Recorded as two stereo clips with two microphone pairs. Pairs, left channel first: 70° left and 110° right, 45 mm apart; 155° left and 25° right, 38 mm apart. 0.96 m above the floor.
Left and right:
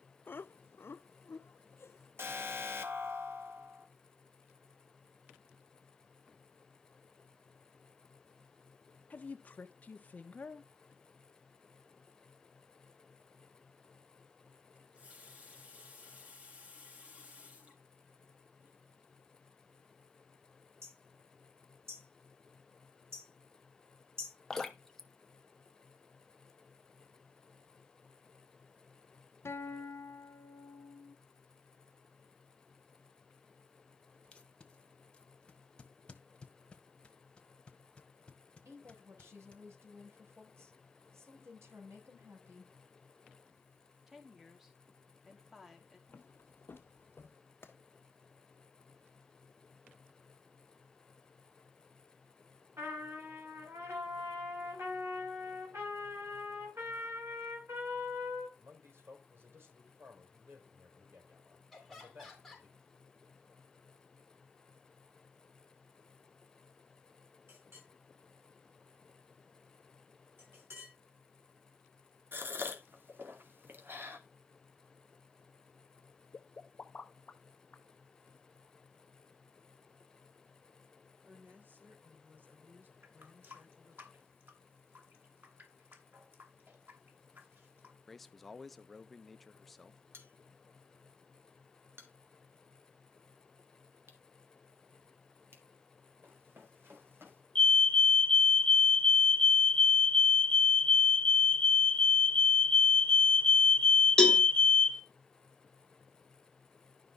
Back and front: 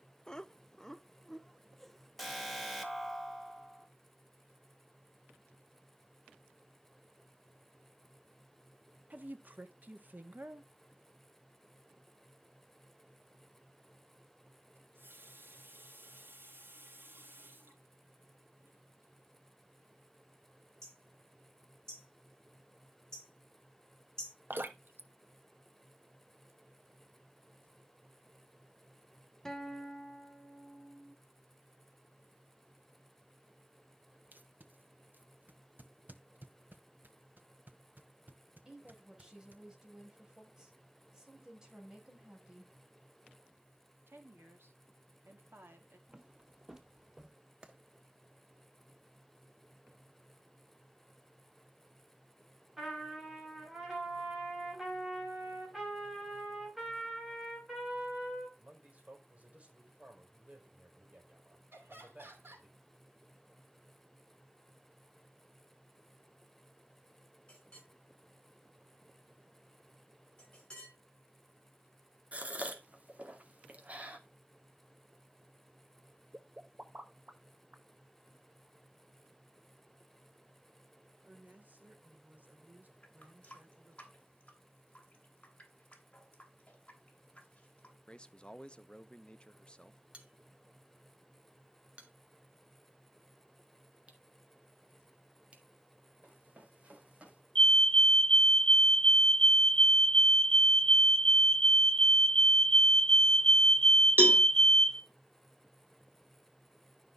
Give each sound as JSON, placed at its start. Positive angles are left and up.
{"t": 0.3, "sound": "laughter", "azimuth_deg": 95, "distance_m": 0.5}
{"t": 2.2, "sound": "an alarm", "azimuth_deg": -115, "distance_m": 1.9}
{"t": 9.1, "sound": "a woman speaking", "azimuth_deg": 15, "distance_m": 1.5}
{"t": 14.8, "sound": "a running tap", "azimuth_deg": -50, "distance_m": 4.0}
{"t": 20.8, "sound": "hammering", "azimuth_deg": -130, "distance_m": 3.0}
{"t": 24.5, "sound": "dripping", "azimuth_deg": -10, "distance_m": 1.3}
{"t": 29.4, "sound": "a guitar", "azimuth_deg": 75, "distance_m": 1.5}
{"t": 34.3, "sound": "tape being pulled", "azimuth_deg": 5, "distance_m": 1.5}
{"t": 38.6, "sound": "a woman speaking", "azimuth_deg": -100, "distance_m": 5.0}
{"t": 44.1, "sound": "a woman speaking", "azimuth_deg": -25, "distance_m": 2.0}
{"t": 46.1, "sound": "footsteps", "azimuth_deg": 40, "distance_m": 1.5}
{"t": 47.6, "sound": "a clap", "azimuth_deg": 40, "distance_m": 1.7}
{"t": 52.8, "sound": "a trumpet", "azimuth_deg": -105, "distance_m": 5.0}
{"t": 58.6, "sound": "a man speaking", "azimuth_deg": -80, "distance_m": 4.5}
{"t": 61.7, "sound": "laughter", "azimuth_deg": -20, "distance_m": 3.0}
{"t": 67.5, "sound": "a clink", "azimuth_deg": -140, "distance_m": 7.5}
{"t": 72.3, "sound": "a gasp", "azimuth_deg": -75, "distance_m": 2.0}
{"t": 76.3, "sound": "a pop", "azimuth_deg": 20, "distance_m": 1.8}
{"t": 81.2, "sound": "a woman speaking", "azimuth_deg": -70, "distance_m": 3.5}
{"t": 83.0, "sound": "a running tap", "azimuth_deg": -145, "distance_m": 3.0}
{"t": 88.1, "sound": "a man speaking", "azimuth_deg": 160, "distance_m": 0.8}
{"t": 90.1, "sound": "a bell", "azimuth_deg": -85, "distance_m": 2.5}
{"t": 96.2, "sound": "running footsteps", "azimuth_deg": -80, "distance_m": 4.5}
{"t": 97.5, "sound": "a fire alarm", "azimuth_deg": 120, "distance_m": 1.3}
{"t": 104.2, "sound": "a cowbell", "azimuth_deg": -5, "distance_m": 1.8}